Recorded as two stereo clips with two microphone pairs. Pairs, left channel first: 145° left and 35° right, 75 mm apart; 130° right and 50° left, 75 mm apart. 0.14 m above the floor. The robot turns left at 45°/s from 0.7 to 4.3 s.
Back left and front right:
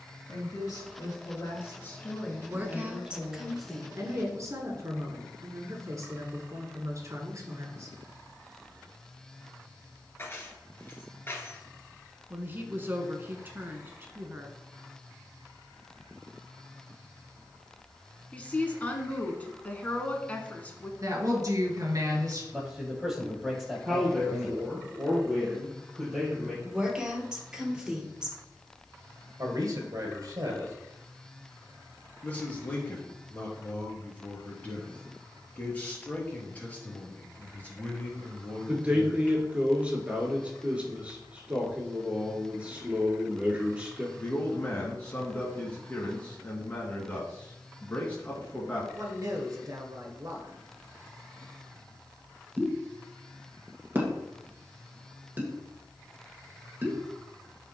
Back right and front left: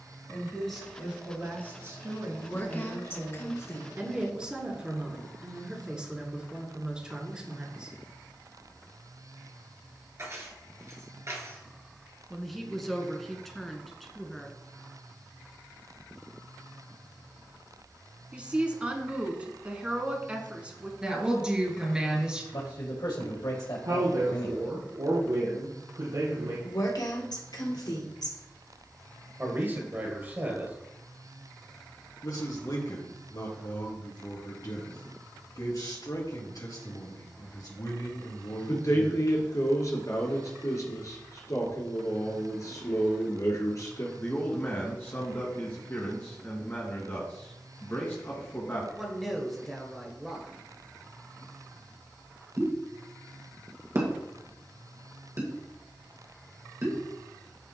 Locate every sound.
0.3 s a woman speaking: 150° left, 2.5 m; by 3.4 s 30° left, 2.5 m
2.4 s a woman speaking: 65° right, 1.8 m; by 3.9 s 130° right, 1.8 m
4.0 s a woman speaking: 5° right, 2 m; by 8.0 s 20° right, 2 m
10.2 s keys jangling: 95° left, 1.6 m
12.3 s a woman speaking: 45° right, 1.2 m
18.3 s a woman speaking: 105° left, 1.3 m
21.0 s a woman speaking: 25° right, 2.5 m
22.5 s a man speaking: 120° right, 4 m
23.9 s a man speaking: 45° left, 2.5 m
26.6 s a woman speaking: 110° right, 3 m
29.4 s a man speaking: 5° right, 2.5 m
32.2 s a man speaking: 145° right, 3 m
38.7 s a man speaking: 100° right, 2.5 m
44.2 s a man speaking: 160° right, 1.9 m
48.9 s a man speaking: 40° right, 1.9 m
52.6 s a pop: 15° left, 2 m